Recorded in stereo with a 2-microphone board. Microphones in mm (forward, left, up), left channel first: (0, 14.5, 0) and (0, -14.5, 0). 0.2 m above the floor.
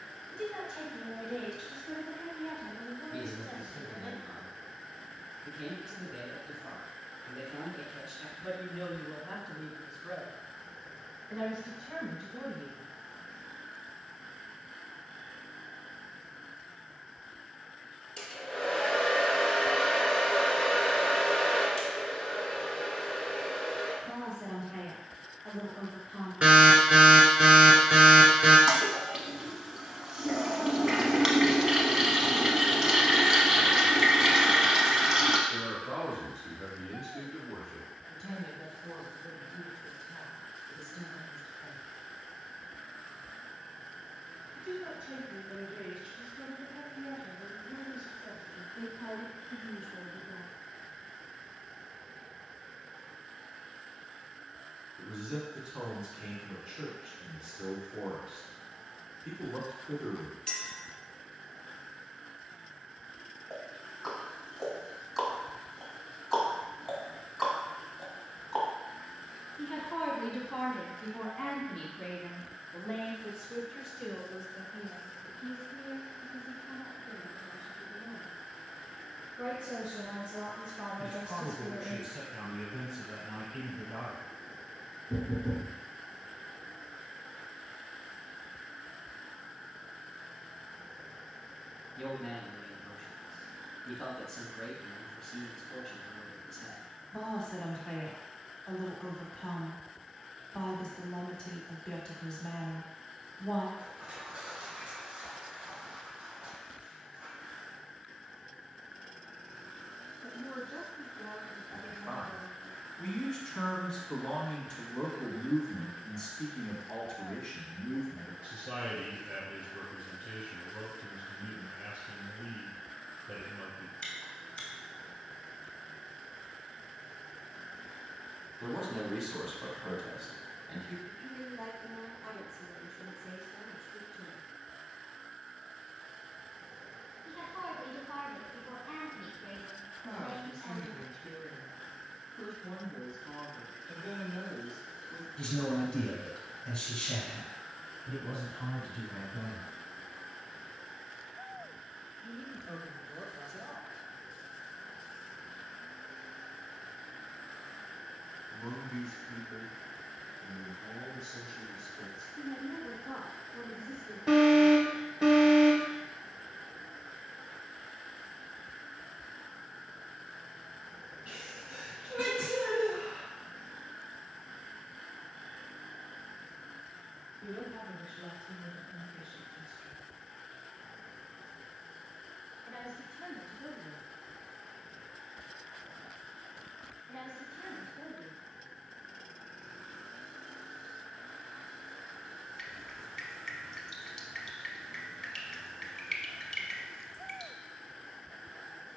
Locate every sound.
0.3 s a woman speaking: 35° right (ahead or behind), 2.0 m; by 4.1 s 15° left (ahead or behind), 1.8 m
3.1 s a man speaking: 40° right (ahead or behind), 1.8 m
5.4 s a man speaking: 15° right (ahead or behind), 1.2 m
8.4 s a woman speaking: centre (ahead or behind), 1.2 m
11.3 s a woman speaking: 25° right (ahead or behind), 1.4 m
18.2 s a hair dryer: 25° left (ahead or behind), 1.4 m
24.1 s a woman speaking: 25° right (ahead or behind), 2.0 m
26.4 s an alarm: 45° right (ahead or behind), 2 m
28.7 s a toilet flushing: 25° right (ahead or behind), 0.7 m
35.5 s a man speaking: centre (ahead or behind), 1.7 m
38.1 s a woman speaking: 20° left (ahead or behind), 1.3 m
44.5 s a woman speaking: 40° right (ahead or behind), 2 m
48.8 s a woman speaking: 30° left (ahead or behind), 1.6 m
55.0 s a man speaking: 25° right (ahead or behind), 1.8 m
60.5 s a clink: 25° left (ahead or behind), 0.9 m
63.5 s ticking: 5° right (ahead or behind), 1.3 m
69.6 s a woman speaking: 30° left (ahead or behind), 1.2 m
73.2 s a woman speaking: 5° right (ahead or behind), 1.5 m
75.4 s a woman speaking: 35° left (ahead or behind), 1.3 m
79.4 s a woman speaking: 45° right (ahead or behind), 2 m
81.0 s a man speaking: 25° right (ahead or behind), 1.1 m
85.1 s knocking: 50° left (ahead or behind), 1.3 m
92.0 s a man speaking: 10° left (ahead or behind), 1.0 m
97.1 s a woman speaking: 30° left (ahead or behind), 1.4 m
103.8 s crushing: 50° right (ahead or behind), 1.7 m
110.2 s a woman speaking: 15° left (ahead or behind), 1.0 m
111.7 s a man speaking: 25° left (ahead or behind), 1.4 m
118.4 s a man speaking: 55° right (ahead or behind), 2.5 m
124.0 s chewing: 45° left (ahead or behind), 1.2 m
128.6 s a man speaking: 15° right (ahead or behind), 1.1 m
131.1 s a woman speaking: 20° right (ahead or behind), 1.0 m
137.2 s a woman speaking: 5° left (ahead or behind), 1.6 m
140.0 s a woman speaking: 10° left (ahead or behind), 1.1 m
145.4 s a man speaking: 30° left (ahead or behind), 1.4 m
148.1 s a man speaking: 40° left (ahead or behind), 1.9 m
152.2 s a man speaking: 15° left (ahead or behind), 1.0 m
158.5 s a man speaking: 10° left (ahead or behind), 1.3 m
162.4 s a woman speaking: 30° right (ahead or behind), 2 m
164.3 s an alarm: 25° right (ahead or behind), 0.9 m
171.2 s a sneeze: 50° right (ahead or behind), 2 m
177.4 s a woman speaking: 30° right (ahead or behind), 2.0 m
182.7 s a woman speaking: 20° right (ahead or behind), 1.6 m
187.1 s a woman speaking: 50° right (ahead or behind), 2 m
192.6 s dripping: 20° left (ahead or behind), 0.7 m